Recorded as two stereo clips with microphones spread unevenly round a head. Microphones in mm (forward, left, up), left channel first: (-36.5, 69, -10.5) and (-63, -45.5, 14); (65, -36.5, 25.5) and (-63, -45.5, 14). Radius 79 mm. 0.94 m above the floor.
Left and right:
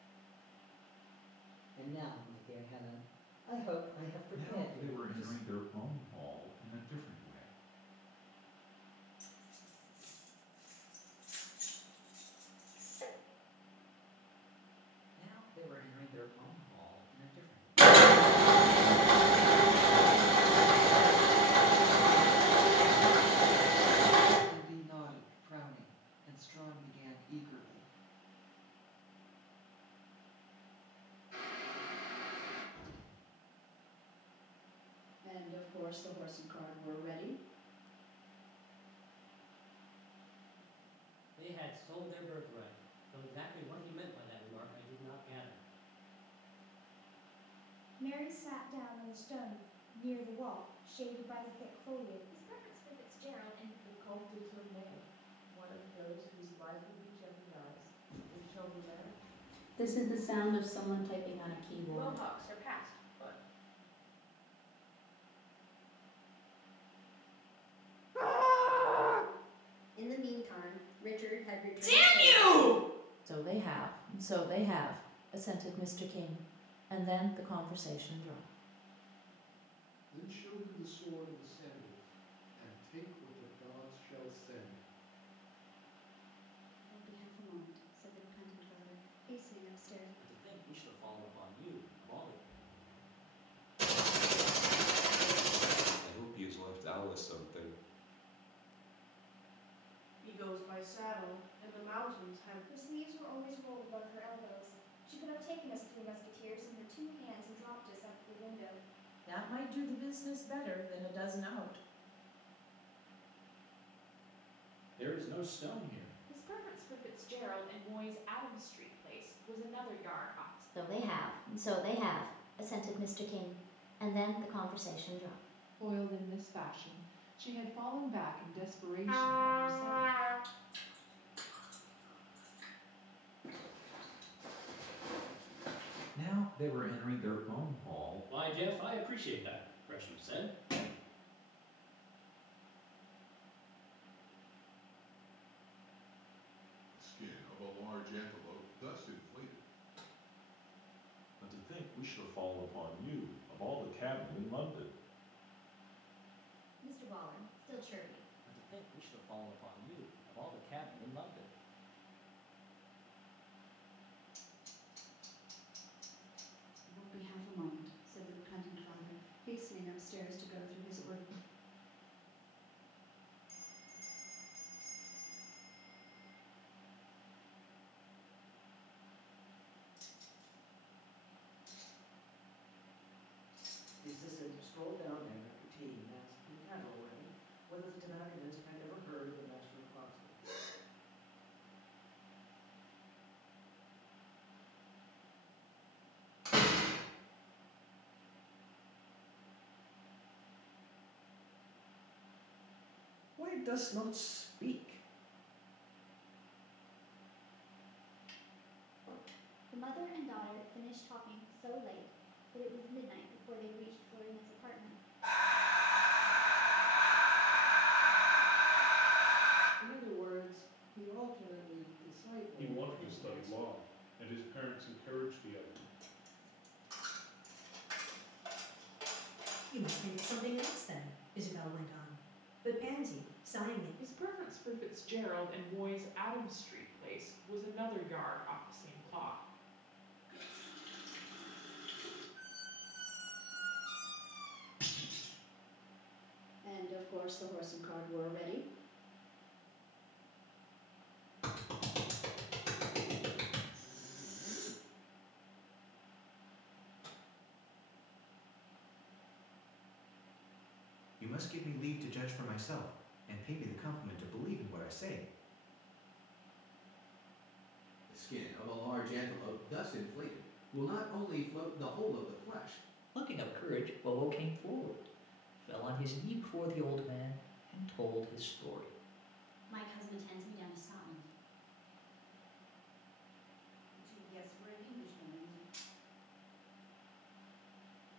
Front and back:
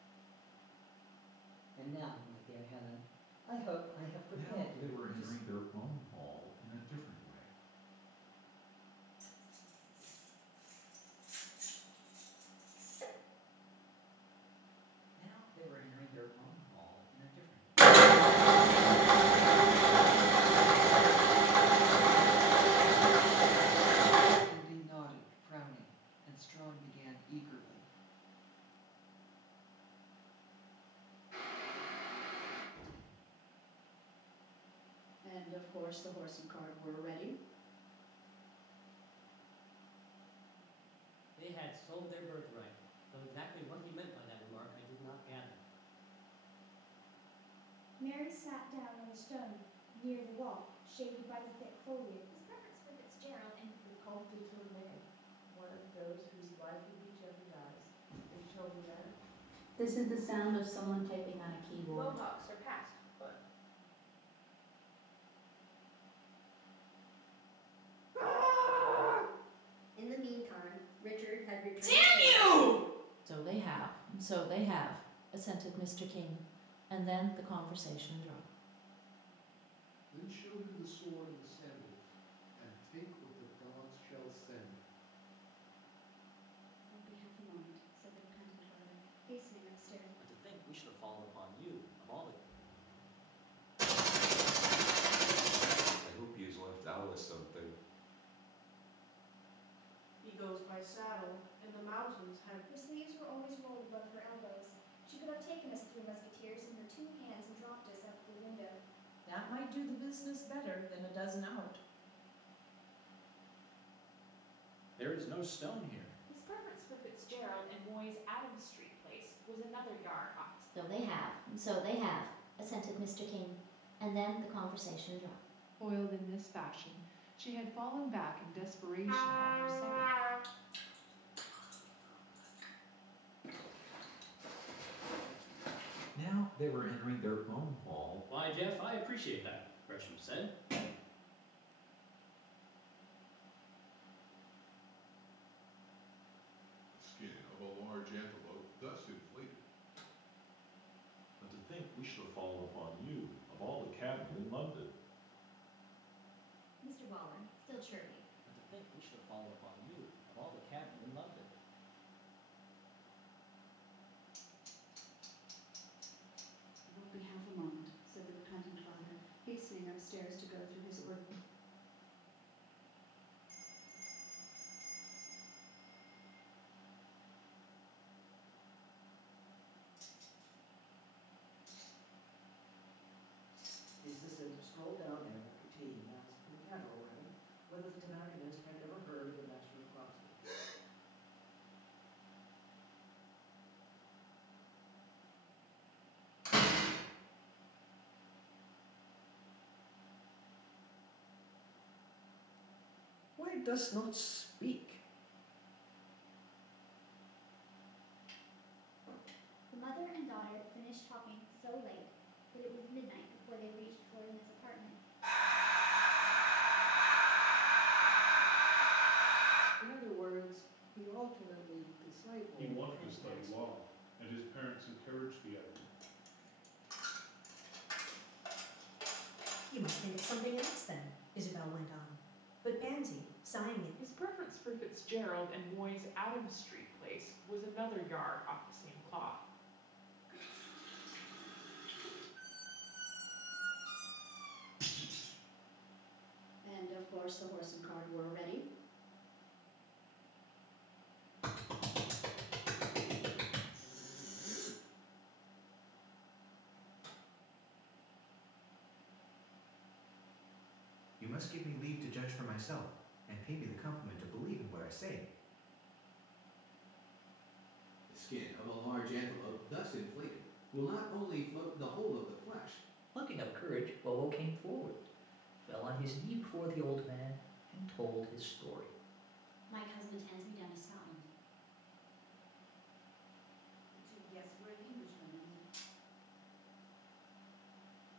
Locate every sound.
1.8 s a man speaking: 55° left, 1.3 m
4.3 s a man speaking: 50° left, 0.6 m
9.2 s keys jangling: 75° left, 1.1 m
13.0 s tapping: 60° left, 0.7 m
15.2 s a man speaking: 50° left, 1.4 m
17.8 s a drill: 125° right, 1.0 m
24.5 s a woman speaking: 40° right, 0.7 m
31.3 s boiling: 40° left, 1.0 m
32.7 s an explosion: 30° left, 1.9 m
35.2 s a woman speaking: 45° right, 0.9 m
41.4 s a man speaking: 40° right, 0.6 m
48.0 s a woman speaking: 150° left, 0.9 m
52.3 s a woman speaking: straight behind, 0.8 m
53.8 s a woman speaking: 35° right, 1.2 m
58.1 s typing on a keyboard: 110° left, 0.7 m
61.9 s a woman speaking: 55° left, 1.6 m
68.2 s a scream: 155° left, 0.5 m
70.0 s a woman speaking: 115° left, 1.2 m
71.8 s a shout: 70° left, 1.5 m
73.3 s a woman speaking: 175° right, 0.7 m
80.1 s a man speaking: 50° left, 1.3 m
86.8 s a woman speaking: 115° left, 1.2 m
90.2 s a man speaking: 90° right, 0.7 m
92.5 s a splash: 45° left, 1.4 m
93.8 s typing on a keyboard: 125° right, 0.6 m
96.0 s a man speaking: 100° left, 0.6 m
100.2 s a woman speaking: 45° left, 1.4 m
102.7 s a woman speaking: 25° right, 1.0 m
109.3 s a woman speaking: 35° left, 0.7 m
115.0 s a man speaking: 85° right, 0.7 m
116.3 s a woman speaking: 30° left, 1.7 m
120.8 s a woman speaking: 140° left, 0.8 m
125.8 s a woman speaking: 110° right, 0.6 m
129.1 s a trumpet: 70° left, 1.3 m
130.4 s chewing: 25° right, 1.4 m
133.4 s a zipper: 25° right, 0.7 m
136.2 s a man speaking: 10° left, 0.7 m
138.3 s a man speaking: 50° right, 0.9 m
140.7 s a thud: 130° left, 0.6 m
146.9 s a man speaking: 160° right, 0.8 m
150.0 s a microwave: 15° right, 0.9 m
151.4 s a man speaking: 90° left, 0.7 m
156.8 s a woman speaking: 15° right, 0.7 m
158.5 s a man speaking: 165° left, 0.8 m
164.3 s scissors: straight ahead, 1.8 m
166.9 s a woman speaking: 30° left, 1.3 m
171.3 s a snare drum: 140° right, 0.8 m
173.5 s a bell: 75° left, 1.0 m
180.0 s keys jangling: 50° left, 0.9 m
184.0 s a man speaking: 45° left, 1.8 m
190.4 s a gasp: 5° left, 1.4 m
196.4 s a door slam: 10° right, 1.0 m
203.4 s a woman speaking: 50° right, 0.6 m
208.3 s tapping: 45° left, 1.4 m
209.7 s a woman speaking: 10° right, 0.9 m
215.2 s breathing: 5° right, 1.6 m
219.8 s a man speaking: 90° right, 1.0 m
222.6 s a man speaking: 50° left, 1.1 m
225.8 s a dropped coin: 50° right, 0.8 m
229.7 s a woman speaking: 60° right, 1.0 m
234.0 s a woman speaking: 70° right, 0.9 m
240.3 s a running tap: 85° left, 1.0 m
242.3 s a squeak: 25° left, 1.5 m
244.8 s a clunk: 135° left, 0.7 m
246.6 s a woman speaking: 20° left, 1.7 m
251.4 s a clap: 60° left, 1.3 m
253.7 s a zipper: 15° left, 0.5 m
256.7 s a microwave: 15° left, 1.1 m
261.2 s a man speaking: 85° left, 0.8 m
268.1 s a man speaking: 50° left, 0.9 m
273.1 s a man speaking: 100° left, 0.7 m
279.7 s a woman speaking: 15° left, 1.3 m
283.9 s a woman speaking: 80° left, 1.3 m
285.7 s a camera shutter: 20° right, 0.6 m